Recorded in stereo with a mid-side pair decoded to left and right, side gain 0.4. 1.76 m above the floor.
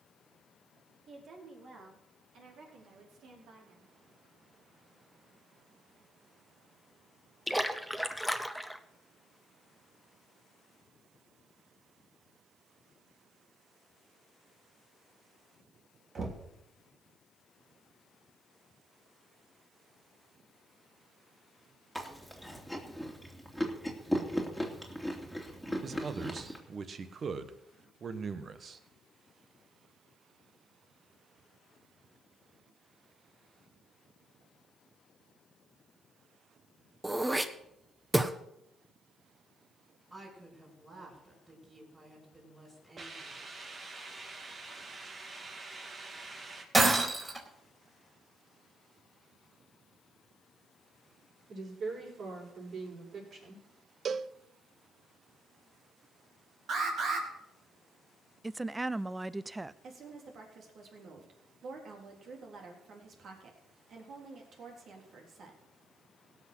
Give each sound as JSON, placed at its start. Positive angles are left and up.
{"t": 1.1, "sound": "a woman speaking", "azimuth_deg": -50, "distance_m": 4.0}
{"t": 7.5, "sound": "a splash", "azimuth_deg": -5, "distance_m": 1.1}
{"t": 16.1, "sound": "knocking", "azimuth_deg": -45, "distance_m": 3.0}
{"t": 21.9, "sound": "chewing", "azimuth_deg": 0, "distance_m": 3.0}
{"t": 25.8, "sound": "a man speaking", "azimuth_deg": -50, "distance_m": 1.3}
{"t": 37.0, "sound": "throat clearing", "azimuth_deg": -15, "distance_m": 1.2}
{"t": 40.1, "sound": "a woman speaking", "azimuth_deg": -15, "distance_m": 6.5}
{"t": 43.0, "sound": "a hiss", "azimuth_deg": -40, "distance_m": 2.5}
{"t": 46.7, "sound": "breaking glass", "azimuth_deg": -20, "distance_m": 4.0}
{"t": 51.5, "sound": "a woman speaking", "azimuth_deg": -55, "distance_m": 7.0}
{"t": 54.0, "sound": "a cowbell", "azimuth_deg": -55, "distance_m": 0.5}
{"t": 56.7, "sound": "an alarm", "azimuth_deg": -65, "distance_m": 5.0}
{"t": 58.4, "sound": "a woman speaking", "azimuth_deg": -15, "distance_m": 0.6}
{"t": 59.8, "sound": "a woman speaking", "azimuth_deg": -65, "distance_m": 3.5}